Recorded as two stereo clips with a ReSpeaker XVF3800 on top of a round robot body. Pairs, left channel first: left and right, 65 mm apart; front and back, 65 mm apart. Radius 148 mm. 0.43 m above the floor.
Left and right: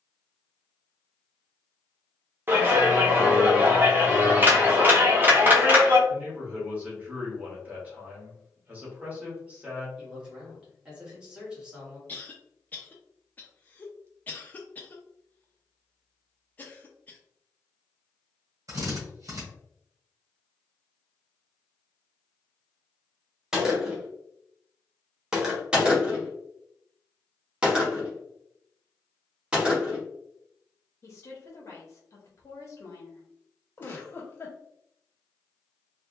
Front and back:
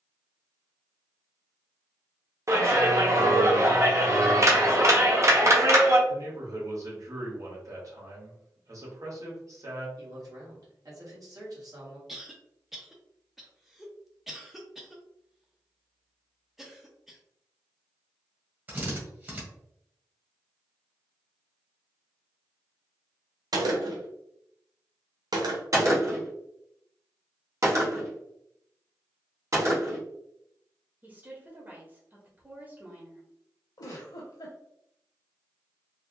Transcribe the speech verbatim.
The neighborhood was a dreary one at that time, as oppressive, sad. He looked round, as if in search of someone. He stood for the rights of the poorest miner.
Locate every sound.
2.5 s a clap: 140° right, 1.0 m
6.1 s a man speaking: 150° right, 1.6 m
10.0 s a man speaking: 160° right, 1.8 m
12.1 s a cough: 95° left, 0.7 m
18.7 s a drill: 120° right, 1.4 m
23.5 s a gunshot: 165° right, 0.9 m
25.7 s a gunshot: 160° right, 1.5 m
31.0 s a woman speaking: 125° left, 1.1 m
33.8 s a giggle: 35° left, 0.6 m